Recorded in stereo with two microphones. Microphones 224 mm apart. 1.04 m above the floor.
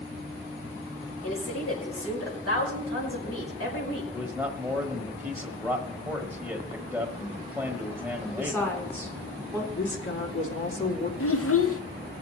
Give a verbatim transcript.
In a city that consumed a thousand tons of meat every week. It was not more than the piece of rotten quartz he had picked up and planned to examine later. Besides, what this guard was also working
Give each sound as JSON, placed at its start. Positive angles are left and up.
{"t": 1.2, "sound": "a woman speaking", "side_deg": 85, "distance_m": 5.5}
{"t": 4.1, "sound": "a man speaking", "side_deg": -5, "distance_m": 1.2}
{"t": 8.3, "sound": "a woman speaking", "side_deg": 10, "distance_m": 4.0}
{"t": 9.7, "sound": "a woman speaking", "side_deg": 70, "distance_m": 2.5}
{"t": 11.2, "sound": "a child speaking", "side_deg": 80, "distance_m": 0.9}